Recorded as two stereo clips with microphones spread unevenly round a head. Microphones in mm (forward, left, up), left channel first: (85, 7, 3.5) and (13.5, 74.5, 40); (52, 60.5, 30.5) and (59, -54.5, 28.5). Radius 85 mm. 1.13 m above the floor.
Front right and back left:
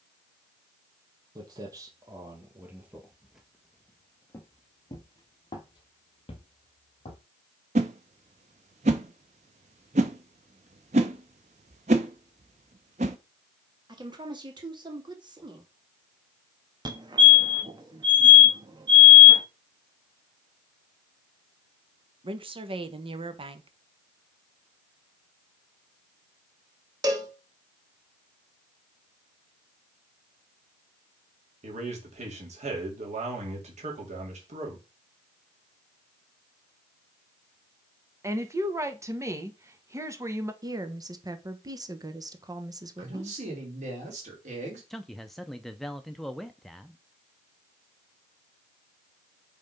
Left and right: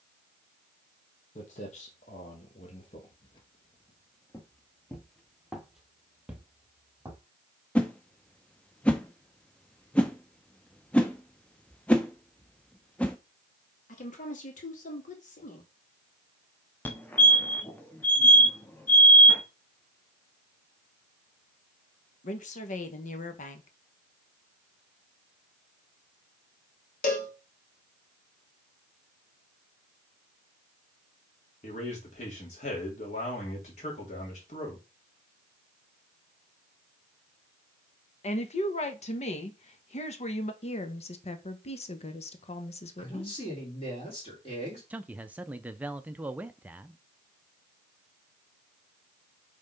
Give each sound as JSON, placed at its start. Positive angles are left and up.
{"t": 1.4, "sound": "footsteps", "azimuth_deg": 120, "distance_m": 2.0}
{"t": 7.8, "sound": "a whoosh", "azimuth_deg": 175, "distance_m": 0.5}
{"t": 13.9, "sound": "a woman speaking", "azimuth_deg": 90, "distance_m": 2.5}
{"t": 16.9, "sound": "a fire alarm", "azimuth_deg": 140, "distance_m": 1.1}
{"t": 22.2, "sound": "a woman speaking", "azimuth_deg": 100, "distance_m": 1.1}
{"t": 27.0, "sound": "a cowbell", "azimuth_deg": 85, "distance_m": 2.5}
{"t": 31.6, "sound": "a man speaking", "azimuth_deg": 135, "distance_m": 2.5}
{"t": 38.2, "sound": "a woman speaking", "azimuth_deg": 70, "distance_m": 1.4}
{"t": 40.6, "sound": "a woman speaking", "azimuth_deg": 75, "distance_m": 1.1}
{"t": 43.0, "sound": "a man speaking", "azimuth_deg": 150, "distance_m": 3.0}
{"t": 44.9, "sound": "a man speaking", "azimuth_deg": -30, "distance_m": 0.5}